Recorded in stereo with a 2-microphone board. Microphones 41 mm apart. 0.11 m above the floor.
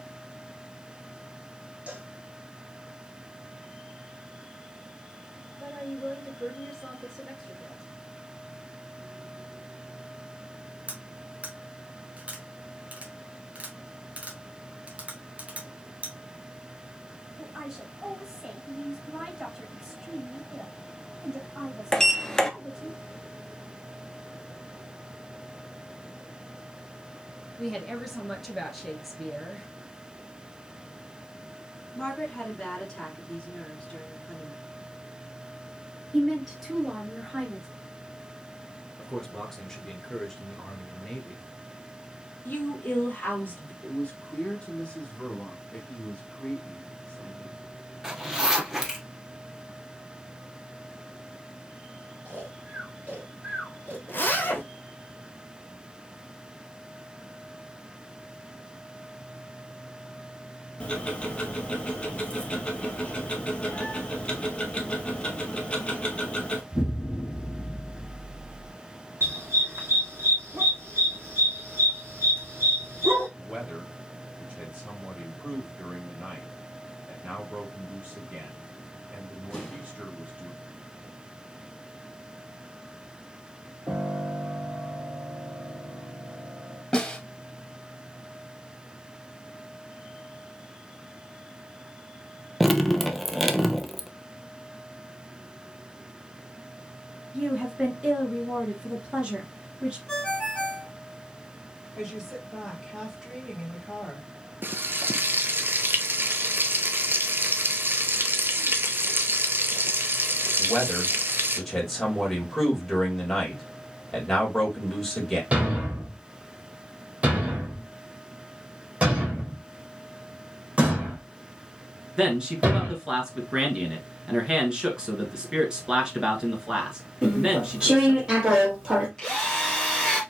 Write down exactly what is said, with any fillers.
But are you willing to burden yourself with some extra guilt? I shall always say he used my daughter extremely ill, and that I was witty. We had ever so much about Shakespeare. Margaret had a bad attack of these nerves during her honeymoon. He meant Toulon, Your Highness. Of course, boxing should be encouraged in the Army and Navy. You ill-housed. It was clear to Missus Verloc that he was greatly excited. Weather, which had somewhat improved during the night, had now broken loose again, and the northeaster was due. You have been ill rewarded for the pleasure which... As you sit back, half dreaming in the car. The weather, which had somewhat improved during the night, had now broken loose again. Then she pulled out the flask with brandy in it, and her hand shook so that the spirit splashed about in the flask. And then she... Chewing apple pork.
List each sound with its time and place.
1.9 s a cowbell: 35° right (ahead or behind), 2 m
5.6 s a woman speaking: 5° left (ahead or behind), 3 m
10.9 s cutlery clinking: 35° right (ahead or behind), 1.1 m
17.4 s a woman speaking: 20° right (ahead or behind), 2 m
21.9 s a sliding door: 10° left (ahead or behind), 0.6 m
27.6 s a woman speaking: centre (ahead or behind), 1.5 m
31.9 s a woman speaking: 10° left (ahead or behind), 1.1 m
36.1 s a woman speaking: 5° right (ahead or behind), 1.4 m
39.0 s a man speaking: 10° left (ahead or behind), 1.2 m
42.5 s a woman speaking: 35° left (ahead or behind), 2.5 m
43.8 s a man speaking: 25° left (ahead or behind), 1.6 m
48.0 s a zipper: 15° right (ahead or behind), 1.4 m
52.2 s snoring: 45° right (ahead or behind), 2.5 m
54.1 s a zipper: 50° left (ahead or behind), 1.6 m
60.8 s ticking: 25° left (ahead or behind), 1.0 m
66.7 s an explosion: 30° left (ahead or behind), 1.5 m
69.2 s a dog barking: 70° right (ahead or behind), 1.9 m
73.4 s a man speaking: 25° right (ahead or behind), 2 m
79.5 s an explosion: 10° left (ahead or behind), 2.5 m
83.9 s a piano: 65° right (ahead or behind), 1.3 m
86.9 s a snare drum: 15° left (ahead or behind), 1.2 m
92.6 s dripping: centre (ahead or behind), 0.6 m
97.3 s a woman speaking: 25° right (ahead or behind), 1.4 m
100.1 s a ringtone: 20° left (ahead or behind), 1.3 m
102.0 s a woman speaking: 10° right (ahead or behind), 2.5 m
104.6 s frying: 55° right (ahead or behind), 0.6 m
110.6 s a man speaking: 10° left (ahead or behind), 3 m
115.5 s a thud: 30° right (ahead or behind), 2.0 m
122.2 s a man speaking: 20° right (ahead or behind), 1.3 m
127.2 s chewing: 20° right (ahead or behind), 1.7 m
129.2 s a drill: 15° left (ahead or behind), 2.0 m